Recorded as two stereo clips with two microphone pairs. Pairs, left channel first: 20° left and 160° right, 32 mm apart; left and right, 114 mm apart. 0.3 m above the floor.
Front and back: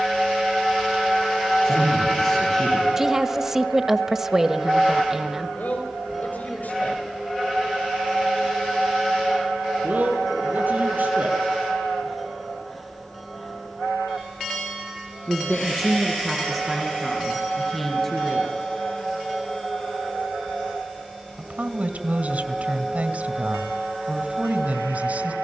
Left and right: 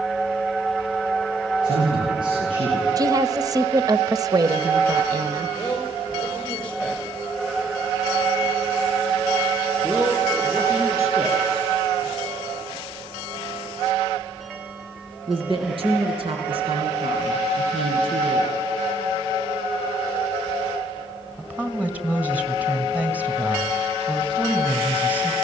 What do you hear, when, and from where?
1.6 s a man speaking: 50° right, 6.5 m
3.0 s a woman speaking: 100° right, 1.0 m
5.5 s a man speaking: 10° left, 6 m
9.8 s a man speaking: 160° right, 6.5 m
15.3 s a woman speaking: 60° right, 4 m
21.4 s a woman speaking: 170° right, 2 m